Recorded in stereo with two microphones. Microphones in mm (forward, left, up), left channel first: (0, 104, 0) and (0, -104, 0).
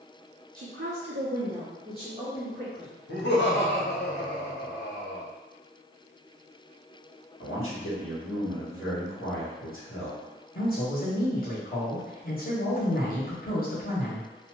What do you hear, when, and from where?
0.6 s a woman speaking: 75° right (ahead or behind), 0.7 m; by 2.9 s 5° right (ahead or behind), 1.1 m
3.1 s laughter: 55° left (ahead or behind), 0.7 m
7.4 s a man speaking: 80° left, 1.2 m
10.6 s a man speaking: 45° left (ahead or behind), 1.1 m